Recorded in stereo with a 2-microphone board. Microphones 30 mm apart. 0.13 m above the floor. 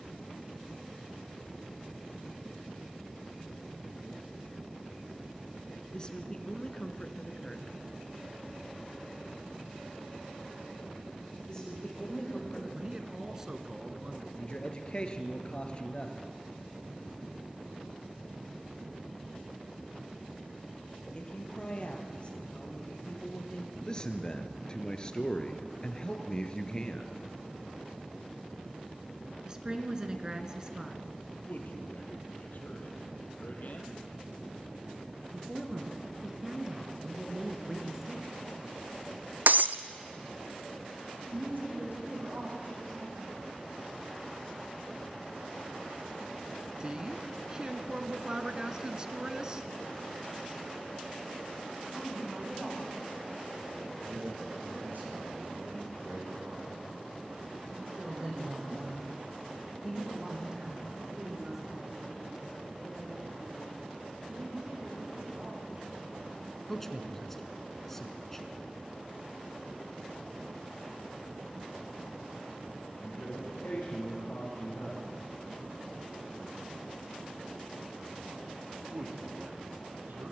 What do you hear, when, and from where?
5.9 s a woman speaking: 30° left (ahead or behind), 1.5 m
11.4 s a woman speaking: 25° left (ahead or behind), 9.5 m
12.8 s a man speaking: 20° right (ahead or behind), 1.5 m
14.3 s a man speaking: 35° left (ahead or behind), 2.5 m
21.1 s a woman speaking: 35° left (ahead or behind), 2.5 m
23.8 s a man speaking: 25° left (ahead or behind), 2.0 m
29.4 s a woman speaking: 25° right (ahead or behind), 1.9 m
31.5 s a man speaking: 55° left (ahead or behind), 4 m
35.2 s a woman speaking: 15° right (ahead or behind), 1.9 m
39.5 s breaking glass: 75° right (ahead or behind), 0.9 m
41.3 s a woman speaking: 60° right (ahead or behind), 8.5 m
46.8 s a woman speaking: 25° right (ahead or behind), 1.1 m
51.9 s a woman speaking: 25° right (ahead or behind), 7.5 m
54.0 s a man speaking: 70° right (ahead or behind), 7.5 m
57.7 s a woman speaking: 30° right (ahead or behind), 6.5 m
61.0 s a woman speaking: 15° right (ahead or behind), 8 m
64.3 s a woman speaking: 50° right (ahead or behind), 9.5 m
66.7 s a man speaking: 10° left (ahead or behind), 1.7 m
73.0 s a man speaking: 60° left (ahead or behind), 6.5 m
78.9 s a man speaking: 70° right (ahead or behind), 3.5 m